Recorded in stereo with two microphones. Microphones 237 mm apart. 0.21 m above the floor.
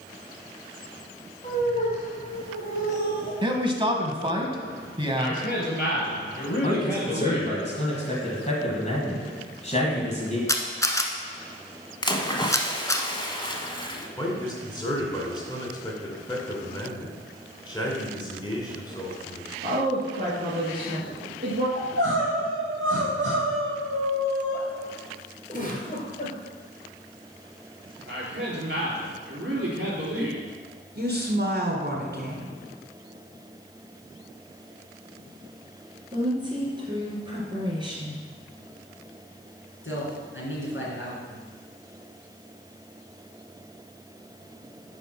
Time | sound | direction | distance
1.4 | laughter | 35° left (ahead or behind) | 1.6 m
3.4 | a man speaking | 20° right (ahead or behind) | 1.2 m
5.2 | a man speaking | 40° left (ahead or behind) | 4 m
6.6 | a man speaking | 30° left (ahead or behind) | 1.8 m
10.5 | a camera shutter | 15° left (ahead or behind) | 0.9 m
12.0 | a splash | 20° left (ahead or behind) | 1.1 m
14.2 | a man speaking | 20° left (ahead or behind) | 2 m
19.6 | a woman speaking | 35° right (ahead or behind) | 2.5 m
21.8 | crying | 60° right (ahead or behind) | 3.5 m
25.5 | a giggle | 35° left (ahead or behind) | 3 m
28.1 | a man speaking | 50° right (ahead or behind) | 3.5 m
30.9 | a woman speaking | 45° right (ahead or behind) | 1.4 m
36.1 | a woman speaking | 20° right (ahead or behind) | 3.5 m
39.8 | a man speaking | 55° left (ahead or behind) | 3 m